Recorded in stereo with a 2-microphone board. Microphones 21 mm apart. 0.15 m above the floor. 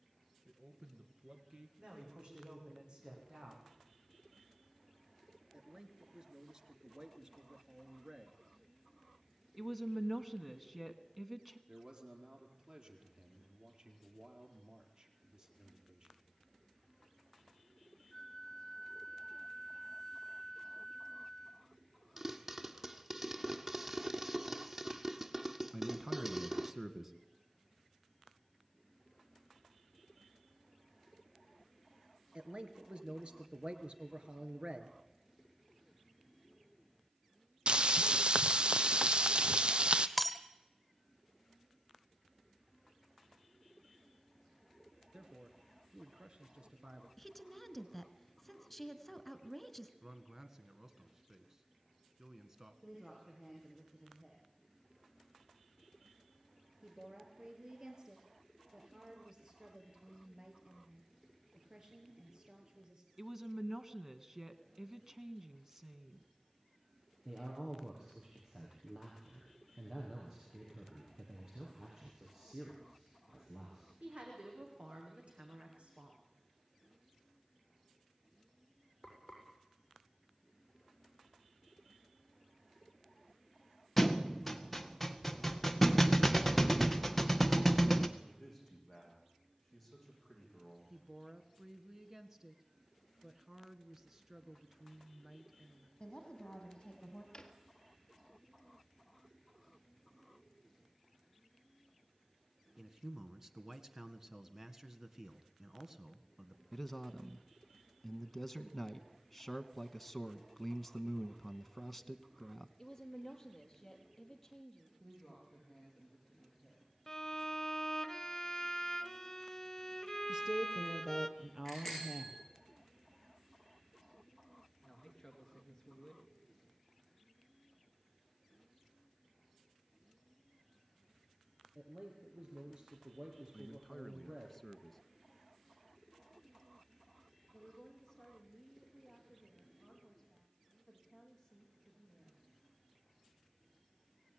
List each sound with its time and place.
0.5 s a man speaking: 50° right (ahead or behind), 2.5 m
1.8 s a man speaking: 50° right (ahead or behind), 9.5 m
5.5 s a man speaking: 40° right (ahead or behind), 2 m
9.6 s a woman speaking: 10° right (ahead or behind), 1.3 m
11.7 s a man speaking: 45° right (ahead or behind), 4.5 m
18.1 s a flute: 25° left (ahead or behind), 0.9 m
22.2 s a pop: 20° right (ahead or behind), 1.5 m
25.7 s a man speaking: 15° right (ahead or behind), 1.5 m
32.4 s a man speaking: 55° right (ahead or behind), 2.5 m
37.7 s frying: 55° right (ahead or behind), 0.9 m
40.2 s breaking glass: 5° left (ahead or behind), 1.3 m
45.1 s a man speaking: 50° right (ahead or behind), 1.8 m
47.2 s a woman speaking: 5° left (ahead or behind), 1.7 m
50.0 s a man speaking: 20° right (ahead or behind), 1.8 m
52.8 s a woman speaking: 15° right (ahead or behind), 7 m
56.8 s a woman speaking: 35° right (ahead or behind), 3.5 m
63.2 s a woman speaking: 20° right (ahead or behind), 1.5 m
67.2 s a man speaking: 20° right (ahead or behind), 4.5 m
74.0 s a woman speaking: 80° right, 8 m
79.0 s frying: 30° left (ahead or behind), 8 m
84.0 s a thud: 10° left (ahead or behind), 1.9 m
88.2 s a man speaking: 5° left (ahead or behind), 9 m
90.9 s a woman speaking: 20° right (ahead or behind), 2 m
96.0 s a woman speaking: 45° left (ahead or behind), 4.5 m
97.3 s a drawer: 35° left (ahead or behind), 2 m
102.8 s a man speaking: 20° right (ahead or behind), 1.6 m
106.7 s a man speaking: 10° left (ahead or behind), 1.1 m
112.8 s a woman speaking: 20° left (ahead or behind), 4.5 m
115.0 s a woman speaking: 15° left (ahead or behind), 7.5 m
117.1 s a violin: 20° left (ahead or behind), 1.3 m
120.3 s a woman speaking: 30° right (ahead or behind), 3 m
121.7 s a bicycle bell: 10° left (ahead or behind), 8 m
124.8 s a man speaking: 15° left (ahead or behind), 2.5 m
131.8 s a man speaking: 45° right (ahead or behind), 3.5 m
133.5 s a man speaking: 15° left (ahead or behind), 1.5 m
137.5 s a woman speaking: 10° left (ahead or behind), 7.5 m